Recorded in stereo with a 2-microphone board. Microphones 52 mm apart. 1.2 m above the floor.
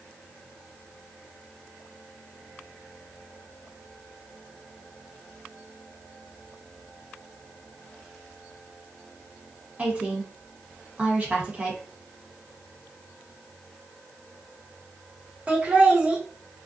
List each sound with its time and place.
9.8 s a woman speaking: 20° right (ahead or behind), 1.5 m
15.5 s laughter: 25° right (ahead or behind), 1.1 m